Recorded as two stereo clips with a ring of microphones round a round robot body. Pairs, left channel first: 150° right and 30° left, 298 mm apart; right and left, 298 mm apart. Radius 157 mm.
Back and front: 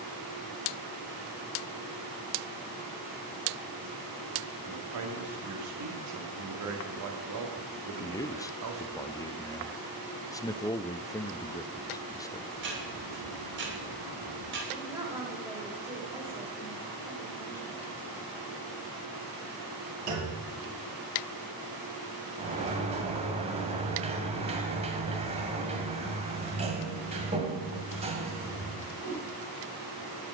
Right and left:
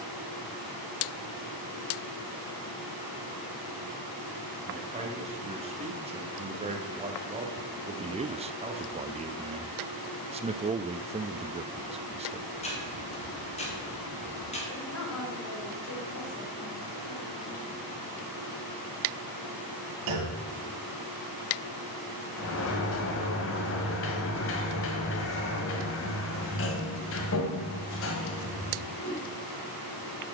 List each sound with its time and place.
4.7 s a man speaking: 20° left, 1.9 m
8.0 s a man speaking: 140° left, 0.5 m
12.5 s ticking: 20° right, 2.5 m
14.7 s a woman speaking: 50° right, 3.5 m
20.1 s a clunk: 70° left, 3 m
22.4 s a sliding door: 40° right, 1.7 m
28.9 s a whoosh: 130° right, 2 m